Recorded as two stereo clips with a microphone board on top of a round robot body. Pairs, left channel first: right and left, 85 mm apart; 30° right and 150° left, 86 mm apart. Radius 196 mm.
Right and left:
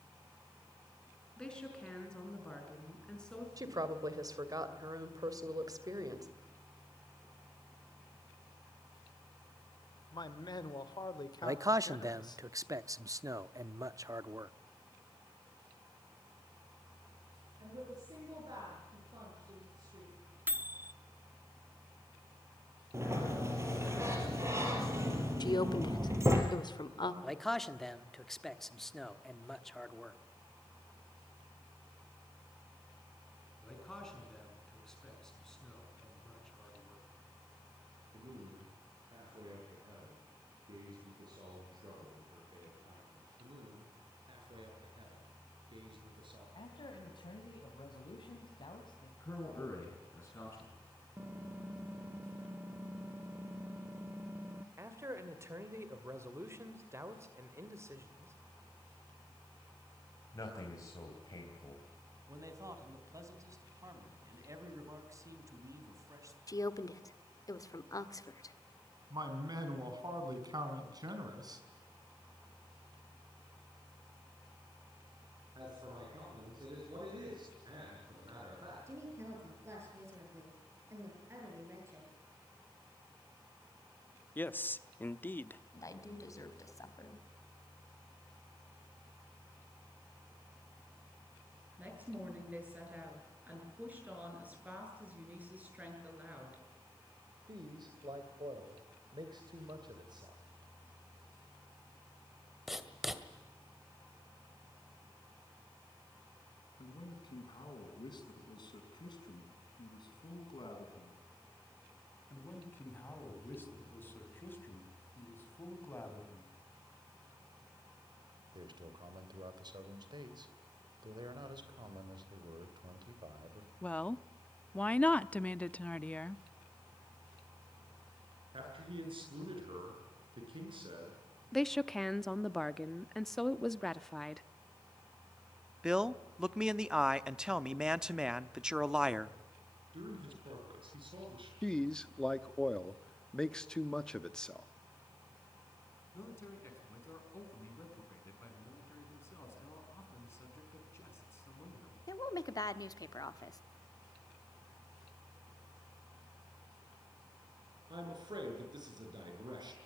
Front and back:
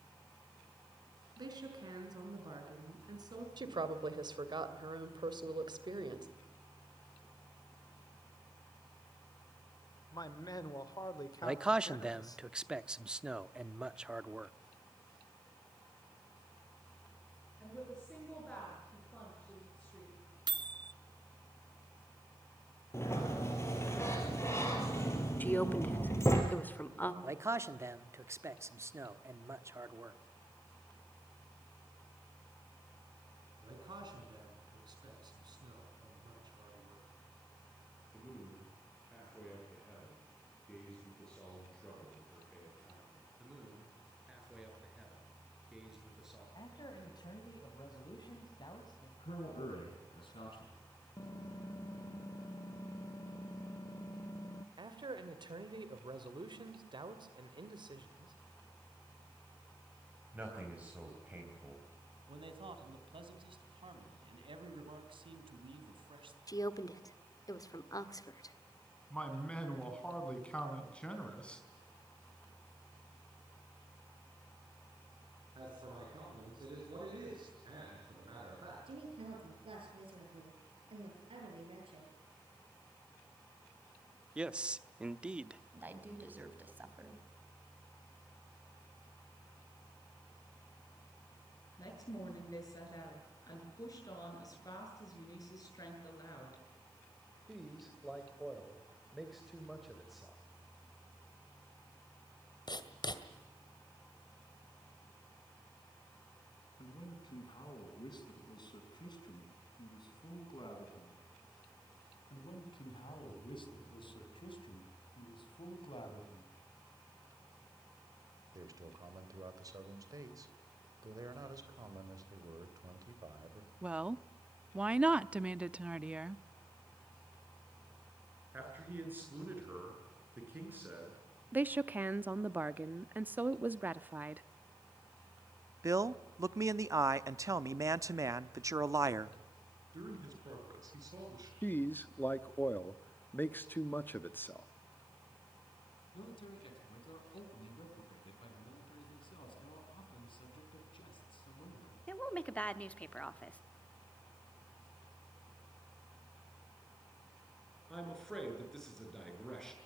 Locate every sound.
1.4 s a woman speaking: 170° right, 5.5 m
3.6 s a woman speaking: 130° left, 2.5 m
10.1 s a man speaking: 65° right, 1.9 m
11.4 s a man speaking: 75° left, 0.9 m
17.6 s a woman speaking: 55° left, 8.5 m
20.5 s a microwave: 150° left, 1.0 m
22.9 s a sliding door: 30° left, 3.5 m
25.4 s a woman speaking: 95° right, 2.5 m
27.2 s a man speaking: 175° right, 1.7 m
33.6 s a man speaking: 175° right, 5.5 m
38.1 s a man speaking: 55° left, 9.5 m
43.4 s a man speaking: 65° left, 9 m
46.5 s a man speaking: 65° right, 3 m
49.2 s a man speaking: 30° right, 6 m
51.2 s typing on a keyboard: 20° left, 0.9 m
54.8 s a man speaking: 145° left, 2.5 m
60.3 s a man speaking: 135° right, 4 m
62.3 s a man speaking: 140° left, 3.5 m
66.5 s a woman speaking: 60° right, 2.0 m
69.1 s a man speaking: 50° left, 4.5 m
75.5 s a man speaking: 120° left, 7.5 m
78.9 s a woman speaking: 150° left, 9.5 m
84.3 s a man speaking: 140° right, 1.2 m
85.7 s a woman speaking: 140° right, 3.5 m
91.8 s a woman speaking: 15° left, 8 m
97.5 s a man speaking: 60° left, 3 m
102.7 s writing: straight ahead, 2 m
106.8 s a man speaking: 60° right, 6.5 m
112.3 s a man speaking: 25° right, 4.5 m
118.5 s a man speaking: 110° left, 3 m
123.8 s a woman speaking: 150° right, 0.8 m
128.5 s a man speaking: 85° left, 9 m
131.5 s a woman speaking: 170° right, 0.9 m
135.8 s a man speaking: 165° left, 1.0 m
139.9 s a man speaking: 105° left, 7 m
141.6 s a man speaking: 25° right, 1.0 m
146.1 s a man speaking: 30° right, 6.5 m
152.1 s a woman speaking: 100° right, 1.5 m
157.9 s a man speaking: 55° left, 6.5 m